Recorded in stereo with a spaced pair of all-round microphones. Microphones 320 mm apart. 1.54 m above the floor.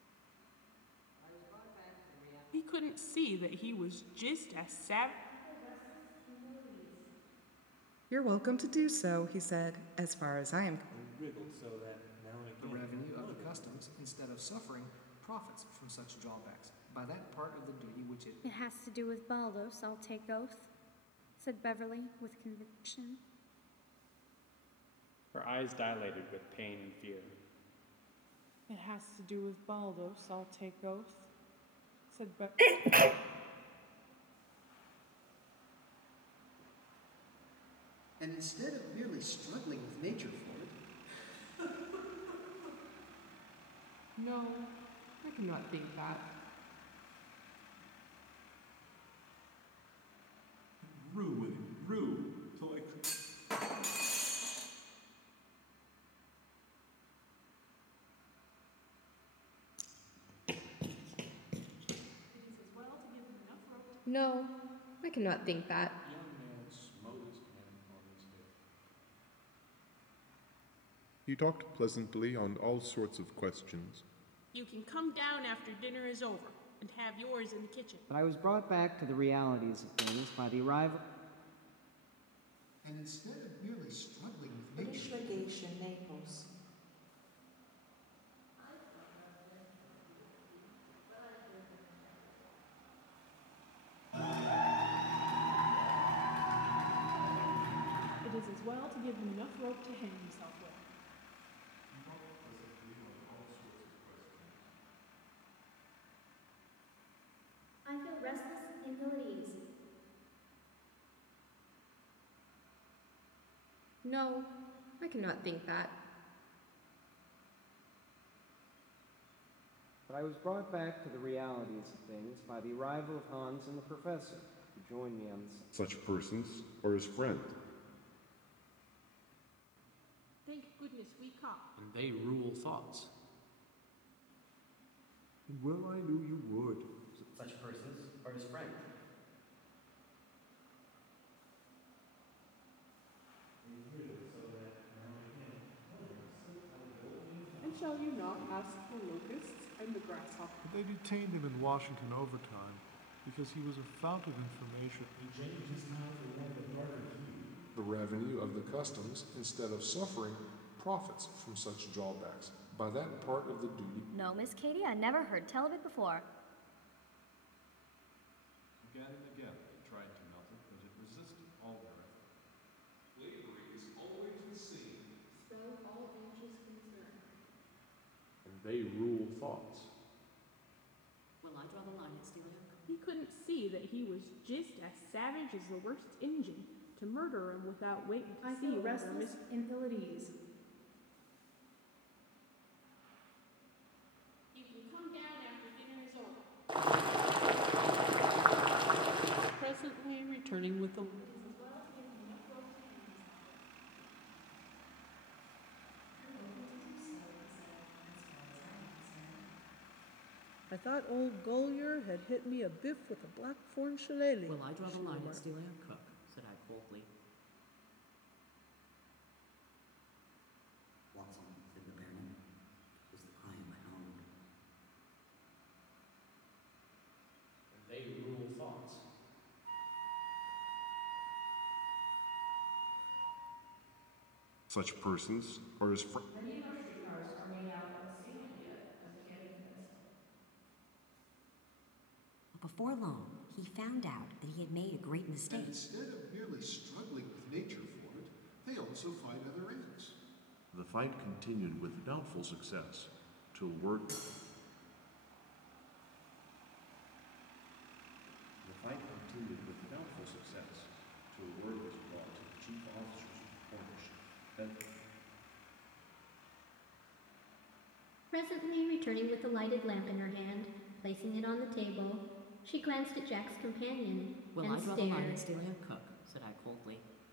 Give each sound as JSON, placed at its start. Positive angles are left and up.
{"t": 1.2, "sound": "a man speaking", "side_deg": -85, "distance_m": 5.5}
{"t": 2.5, "sound": "a woman speaking", "side_deg": 65, "distance_m": 0.9}
{"t": 5.2, "sound": "a woman speaking", "side_deg": 20, "distance_m": 7.5}
{"t": 8.1, "sound": "a woman speaking", "side_deg": -40, "distance_m": 0.8}
{"t": 10.9, "sound": "a man speaking", "side_deg": -15, "distance_m": 3.0}
{"t": 12.6, "sound": "a man speaking", "side_deg": 75, "distance_m": 1.8}
{"t": 18.4, "sound": "a woman speaking", "side_deg": 30, "distance_m": 0.6}
{"t": 25.3, "sound": "a man speaking", "side_deg": 25, "distance_m": 1.4}
{"t": 28.7, "sound": "a woman speaking", "side_deg": -20, "distance_m": 0.9}
{"t": 32.6, "sound": "a sneeze", "side_deg": -25, "distance_m": 0.6}
{"t": 38.2, "sound": "a man speaking", "side_deg": -40, "distance_m": 2.5}
{"t": 41.1, "sound": "a giggle", "side_deg": -75, "distance_m": 6.0}
{"t": 44.2, "sound": "a woman speaking", "side_deg": -75, "distance_m": 1.1}
{"t": 50.8, "sound": "a man speaking", "side_deg": -85, "distance_m": 2.5}
{"t": 53.0, "sound": "a clunk", "side_deg": 0, "distance_m": 3.5}
{"t": 59.8, "sound": "footsteps", "side_deg": 15, "distance_m": 2.0}
{"t": 62.3, "sound": "a woman speaking", "side_deg": -80, "distance_m": 3.0}
{"t": 64.1, "sound": "a woman speaking", "side_deg": 25, "distance_m": 1.1}
{"t": 66.0, "sound": "a man speaking", "side_deg": -15, "distance_m": 4.0}
{"t": 71.3, "sound": "a man speaking", "side_deg": 35, "distance_m": 0.6}
{"t": 74.5, "sound": "a woman speaking", "side_deg": 40, "distance_m": 0.9}
{"t": 78.1, "sound": "a man speaking", "side_deg": -70, "distance_m": 0.5}
{"t": 80.0, "sound": "typing on a keyboard", "side_deg": 0, "distance_m": 2.5}
{"t": 82.8, "sound": "a man speaking", "side_deg": 75, "distance_m": 2.5}
{"t": 84.8, "sound": "a woman speaking", "side_deg": -15, "distance_m": 3.5}
{"t": 88.6, "sound": "a woman speaking", "side_deg": -60, "distance_m": 4.0}
{"t": 94.1, "sound": "a clap", "side_deg": -70, "distance_m": 8.0}
{"t": 98.2, "sound": "a woman speaking", "side_deg": -20, "distance_m": 1.7}
{"t": 101.9, "sound": "a man speaking", "side_deg": -85, "distance_m": 9.0}
{"t": 107.8, "sound": "a woman speaking", "side_deg": -40, "distance_m": 6.0}
{"t": 114.0, "sound": "a woman speaking", "side_deg": -35, "distance_m": 1.1}
{"t": 120.1, "sound": "a man speaking", "side_deg": -5, "distance_m": 1.1}
{"t": 125.7, "sound": "a man speaking", "side_deg": 25, "distance_m": 1.0}
{"t": 130.5, "sound": "a woman speaking", "side_deg": -45, "distance_m": 0.9}
{"t": 131.8, "sound": "a man speaking", "side_deg": -65, "distance_m": 1.0}
{"t": 135.5, "sound": "a man speaking", "side_deg": -65, "distance_m": 0.9}
{"t": 137.3, "sound": "a man speaking", "side_deg": -5, "distance_m": 7.5}
{"t": 143.6, "sound": "a man speaking", "side_deg": -25, "distance_m": 9.5}
{"t": 147.6, "sound": "a woman speaking", "side_deg": 10, "distance_m": 3.0}
{"t": 150.6, "sound": "a man speaking", "side_deg": -75, "distance_m": 0.7}
{"t": 155.2, "sound": "a man speaking", "side_deg": -50, "distance_m": 5.0}
{"t": 157.8, "sound": "a man speaking", "side_deg": -15, "distance_m": 2.0}
{"t": 164.1, "sound": "a woman speaking", "side_deg": -80, "distance_m": 0.6}
{"t": 168.8, "sound": "a man speaking", "side_deg": 70, "distance_m": 2.5}
{"t": 173.2, "sound": "a man speaking", "side_deg": -85, "distance_m": 5.5}
{"t": 175.3, "sound": "a woman speaking", "side_deg": -45, "distance_m": 6.0}
{"t": 178.4, "sound": "a man speaking", "side_deg": 10, "distance_m": 1.5}
{"t": 181.4, "sound": "a woman speaking", "side_deg": 55, "distance_m": 3.0}
{"t": 182.9, "sound": "a woman speaking", "side_deg": 45, "distance_m": 0.7}
{"t": 188.4, "sound": "a woman speaking", "side_deg": -30, "distance_m": 3.0}
{"t": 194.5, "sound": "a woman speaking", "side_deg": -20, "distance_m": 4.0}
{"t": 196.7, "sound": "boiling", "side_deg": -15, "distance_m": 1.2}
{"t": 199.6, "sound": "a woman speaking", "side_deg": -15, "distance_m": 1.5}
{"t": 201.2, "sound": "a woman speaking", "side_deg": 20, "distance_m": 8.0}
{"t": 206.2, "sound": "a woman speaking", "side_deg": 30, "distance_m": 10.0}
{"t": 210.7, "sound": "a woman speaking", "side_deg": 30, "distance_m": 0.6}
{"t": 214.5, "sound": "a woman speaking", "side_deg": -50, "distance_m": 1.0}
{"t": 221.1, "sound": "a man speaking", "side_deg": 40, "distance_m": 4.0}
{"t": 227.7, "sound": "a man speaking", "side_deg": 25, "distance_m": 6.5}
{"t": 229.7, "sound": "a flute", "side_deg": -40, "distance_m": 2.0}
{"t": 234.7, "sound": "a man speaking", "side_deg": 70, "distance_m": 1.0}
{"t": 236.3, "sound": "a woman speaking", "side_deg": -65, "distance_m": 8.5}
{"t": 242.5, "sound": "a woman speaking", "side_deg": 80, "distance_m": 1.1}
{"t": 245.5, "sound": "a man speaking", "side_deg": -70, "distance_m": 3.0}
{"t": 250.7, "sound": "a man speaking", "side_deg": -55, "distance_m": 1.3}
{"t": 254.1, "sound": "breaking glass", "side_deg": -30, "distance_m": 8.0}
{"t": 258.6, "sound": "a man speaking", "side_deg": -35, "distance_m": 4.0}
{"t": 264.8, "sound": "a finger snap", "side_deg": -35, "distance_m": 3.0}
{"t": 268.3, "sound": "a woman speaking", "side_deg": 35, "distance_m": 1.4}
{"t": 274.6, "sound": "a woman speaking", "side_deg": -55, "distance_m": 1.3}